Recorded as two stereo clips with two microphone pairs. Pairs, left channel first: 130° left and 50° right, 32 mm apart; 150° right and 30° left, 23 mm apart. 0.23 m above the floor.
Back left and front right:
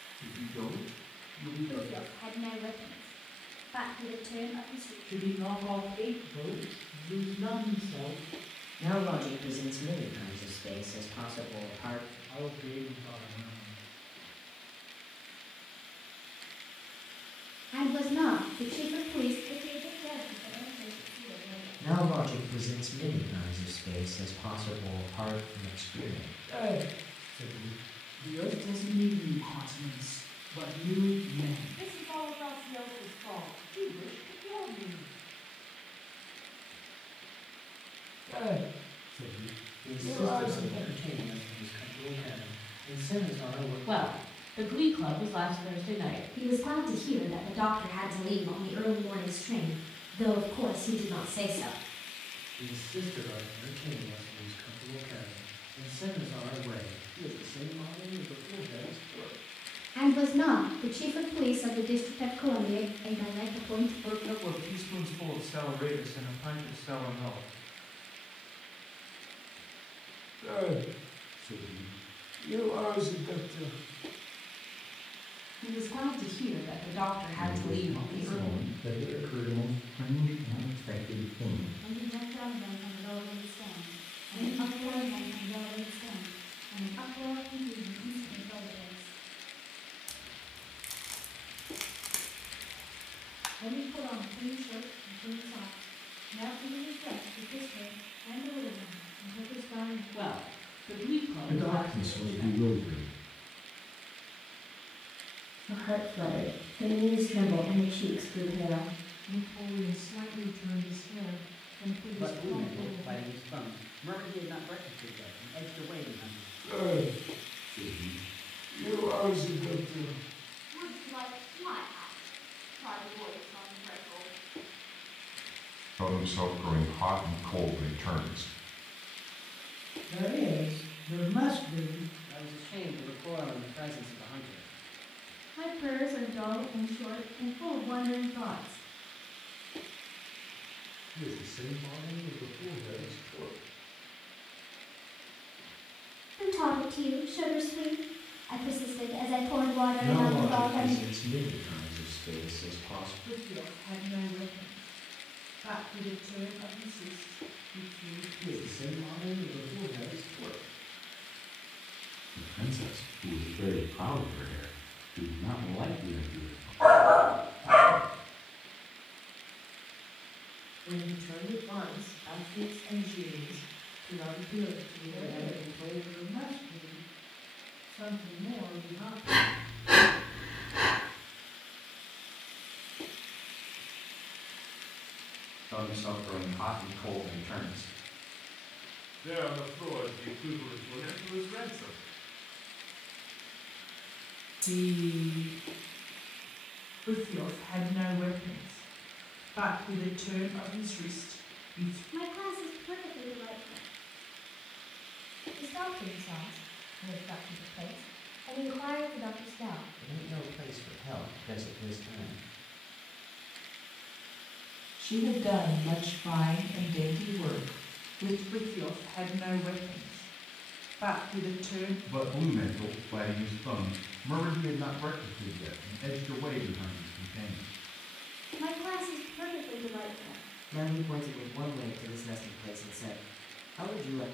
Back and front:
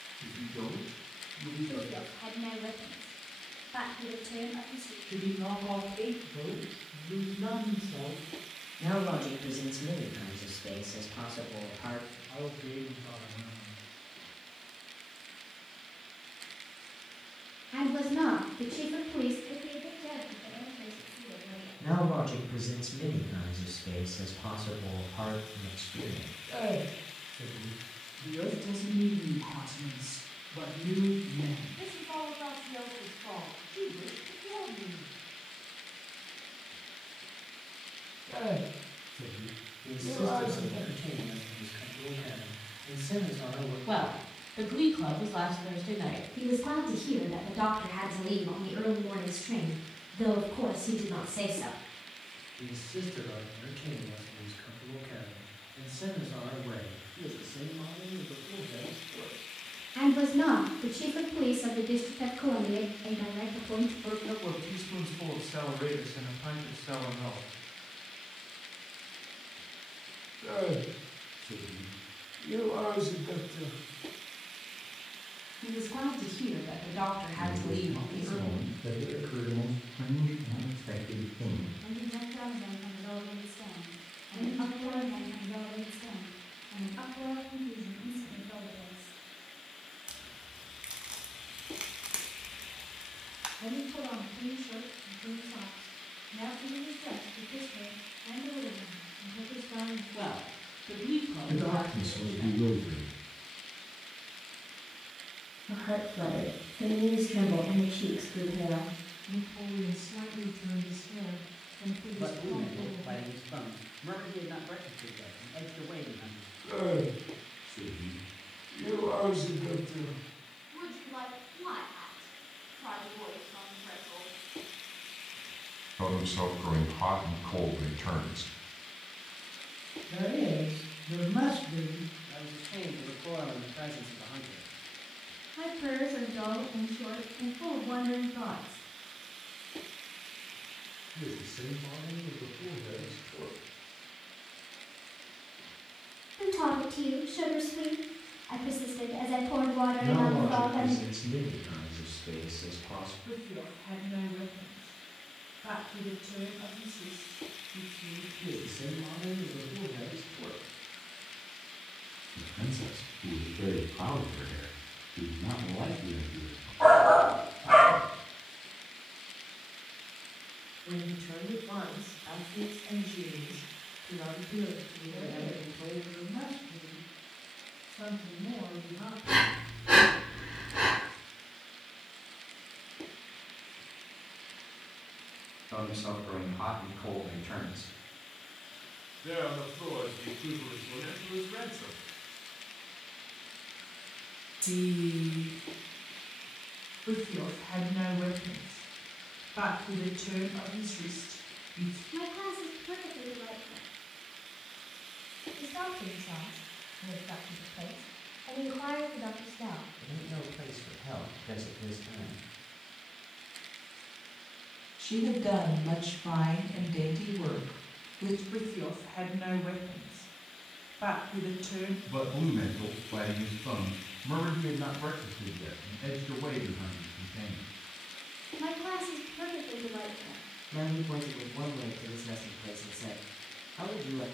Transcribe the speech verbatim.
If you don't, you'll be Ulfiot had no weapons, but with a turn of his head. Should he knock off eight boats, lose none himself? Now logic presents many kinds of space as possible apart. I will create and thought And was not the chief of police the favorite judge of the own Now logic presents many kinds of space as possible apart from experience. Hey, said he. The earth doesn't need new continents, but new men. This is all about the elder's fault. He wished to kill me. Hey, said he. His sisters of entertainment in his country had and sent us on our work. Well, the Glee Club was last Thursday night. He was glad to hear that the doctor had to leave on the early morning's train, though of course he did not say so. He insisted on entertaining us in his comfortable cabin and sent us on our way. He was the same model as before that sport. And was not the chief of police of the District of Columbia a direct appointment? Put a couple of teaspoons full of saleratus and a pint of sour milk. Good, said he. You are the doctor. He was glad to hear that the doctor had to leave on the early. That it occurred a most strange and unexpected thing. And he went down them from the railroad stand, and an uproar went from the railroad stand, and an uproar of confusion instantly filled the place. Then he put on a clean shirt and clean socks, knelt in his dress with his hair and the little one, and took his gun. Well, the Glee Club. The darkness was bewildering. The heart fluttered, the knees trembled, and the cheeks grew pale. Napoleon slightly turned his head and put his palm over by his thumb. Murray had not breakfasted yet and edged away behind him. Good, said he. You are the doctor. Would you like my hat? Cried a voice on the threshold. Felt himself growing hot and cold when he turns. There is. There must be. I was ashamed to recoil in the presence of the hunter. My prayers are dull and short and full of wandering thoughts. He is the same morning as before that sport. I'm talking to you, sugar sweet, I persisted as I poured water in on the ball. Now presents many kinds of space as possible. Ulfiot had no weapons, but with a turn of his wrist, he is the same morning as before that sport. The princess, who was very proud of her hair, did not like the idea. When he turned at once, outfits and jeans did not appear to be there and told there must be something more behind. Felt himself growing hot and cold in turns. There on the floor is the equivalent to his ransom. See, Ulfiot had no weapons, but with a turn of his wrist, he My class is perfectly delightful. He stopped in his house, and was back to the place, and inquired for Doctor Stout. It ain't no place for help, because at this time. She had done much fine and dainty work, which Ulfiot had no weapons, but with a turn. But Blue Mantle, wagging his thumb, murmured he had not breakfasted yet, and edged away behind his companion. My class is perfectly delightful. Now he pointed with one leg to this nesting place and said, How would you like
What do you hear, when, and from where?
0.2 s a man speaking: 15° right, 1.6 m
1.7 s a woman speaking: 155° left, 1.0 m
5.0 s a woman speaking: 65° left, 1.9 m
8.8 s a man speaking: 15° left, 2.5 m
12.3 s a man speaking: 145° left, 1.6 m
17.7 s a woman speaking: 25° left, 1.1 m
19.4 s a woman speaking: 50° left, 2 m
21.8 s a man speaking: 140° right, 1.5 m
26.5 s a man speaking: 50° left, 1.4 m
28.2 s a woman speaking: 100° left, 2 m
31.8 s a woman speaking: 155° left, 1.5 m
38.3 s a man speaking: 115° right, 1.1 m
39.8 s a man speaking: 15° right, 1.9 m
43.9 s a woman speaking: 30° right, 1.7 m
46.4 s a woman speaking: 40° left, 2.5 m
52.6 s a man speaking: 10° left, 2 m
57.2 s a man speaking: straight ahead, 1.8 m
60.0 s a woman speaking: 90° left, 1.1 m
64.0 s a man speaking: 105° left, 1.2 m
70.4 s a man speaking: 20° left, 1.0 m
75.6 s a woman speaking: 85° left, 2.0 m
77.4 s a man speaking: 60° left, 1.2 m
81.8 s a woman speaking: 120° left, 1.7 m
84.3 s a woman speaking: 140° left, 2.5 m
90.1 s a crack: 45° left, 0.6 m
93.6 s a woman speaking: 165° left, 1.7 m
100.1 s a woman speaking: straight behind, 2.5 m
101.5 s a man speaking: 35° left, 1.9 m
105.7 s a woman speaking: 25° right, 2 m
109.3 s a woman speaking: 120° left, 2.5 m
112.2 s a man speaking: 5° right, 1.1 m
116.6 s a man speaking: 125° left, 2 m
120.7 s a woman speaking: 45° right, 1.9 m
126.0 s a man speaking: 55° right, 1.3 m
130.1 s a man speaking: 35° left, 2 m
132.3 s a man speaking: 135° left, 1.0 m
135.6 s a woman speaking: 45° left, 2 m
141.2 s a man speaking: 90° right, 1.0 m
146.4 s a woman speaking: 95° right, 1.1 m
150.0 s a man speaking: 30° left, 1.1 m
153.2 s a woman speaking: 30° right, 2.0 m
158.4 s a man speaking: 10° right, 1.8 m
162.3 s a man speaking: 65° left, 1.8 m
166.8 s a shout: 35° right, 1.1 m
170.8 s a woman speaking: 120° left, 3 m
175.1 s a man speaking: 30° right, 2 m
179.2 s breathing: 15° left, 2.5 m
185.7 s a man speaking: 95° left, 1.9 m
189.2 s a man speaking: 110° left, 1.3 m
194.6 s a woman speaking: 170° left, 1.8 m
197.1 s a woman speaking: 155° left, 2 m
202.1 s a woman speaking: 120° left, 2.5 m
205.6 s a woman speaking: 135° right, 1.3 m
210.0 s a man speaking: 125° right, 1.2 m
215.0 s a woman speaking: 130° left, 1.9 m
218.5 s a woman speaking: 150° left, 1.0 m
222.1 s a man speaking: 105° right, 1.1 m
228.6 s a woman speaking: 55° right, 1.1 m
230.7 s a man speaking: 165° left, 1.5 m